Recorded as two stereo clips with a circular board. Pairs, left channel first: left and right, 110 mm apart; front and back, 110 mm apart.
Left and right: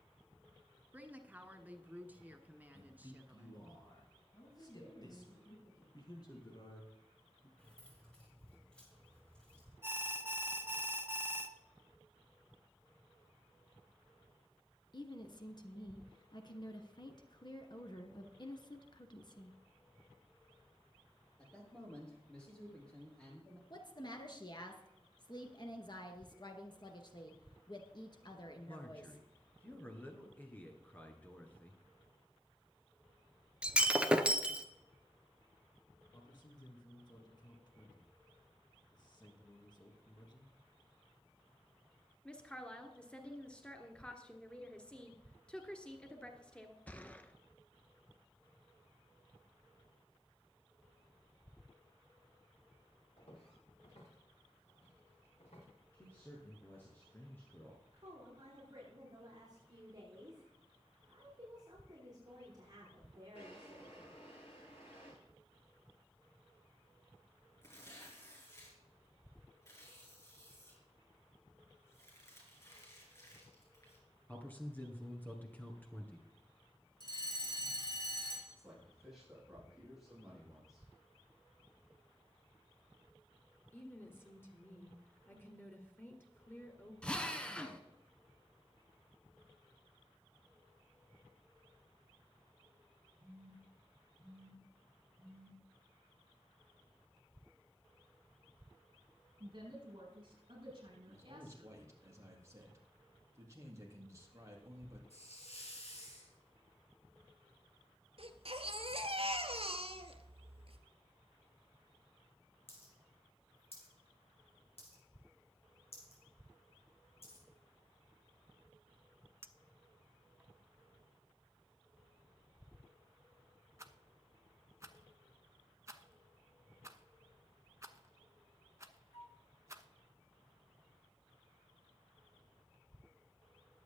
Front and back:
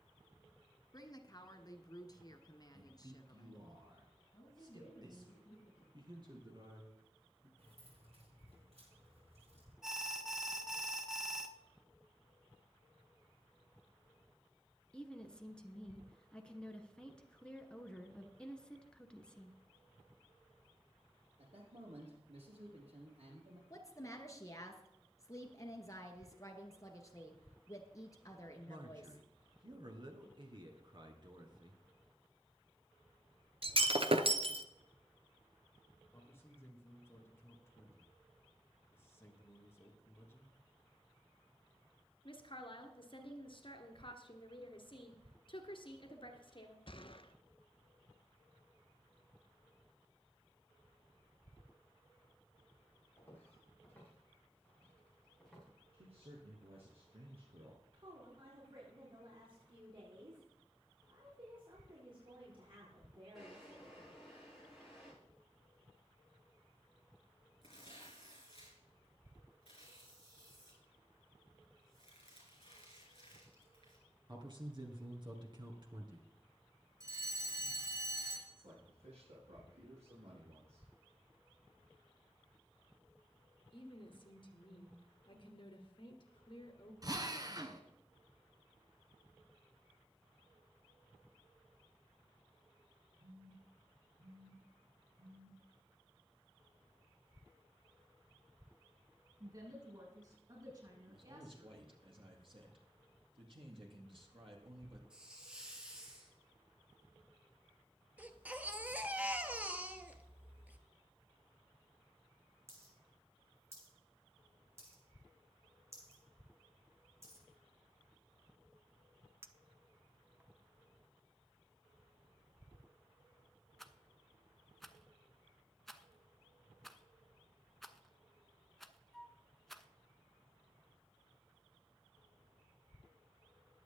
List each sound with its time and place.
0.9 s a woman speaking: 25° right, 1.3 m
2.7 s a man speaking: 135° left, 3.5 m
4.3 s a woman speaking: 40° left, 8 m
5.9 s a man speaking: 135° left, 4.5 m
7.6 s keys jangling: 170° left, 8 m
9.8 s an alarm: 105° right, 1.1 m
14.9 s a woman speaking: 75° left, 1.4 m
21.4 s a man speaking: 170° left, 6 m
23.7 s a woman speaking: 55° left, 2 m
28.7 s a man speaking: 160° left, 2 m
33.6 s breaking glass: 170° right, 0.9 m
36.1 s a man speaking: 60° left, 2.5 m
42.2 s a woman speaking: 10° left, 1.7 m
46.9 s a gunshot: 15° left, 0.8 m
53.2 s footsteps: 70° left, 8.5 m; by 55.7 s 85° left, 6.5 m
55.9 s a man speaking: 160° left, 2.5 m
57.9 s a woman speaking: 145° right, 5.5 m
63.4 s a drawer: 90° left, 6 m
67.6 s tearing paper: 30° left, 5 m
74.3 s a man speaking: 160° left, 2.5 m
77.0 s a fire alarm: 125° left, 4.5 m
78.5 s a man speaking: 175° right, 6.5 m
83.7 s a woman speaking: 25° left, 2.5 m
87.0 s a drill: 165° left, 1.3 m
93.2 s a phone buzzing: 145° right, 7.5 m
99.4 s a woman speaking: 130° right, 7 m
101.1 s a man speaking: 150° right, 3.5 m
105.1 s a hiss: 95° left, 2.5 m
108.2 s a baby crying: 105° right, 1.1 m
112.7 s a dropped coin: 115° left, 3.5 m
119.4 s a clink: 135° right, 0.8 m
123.8 s a rattle: 85° right, 0.9 m
129.1 s a flute: 85° left, 0.8 m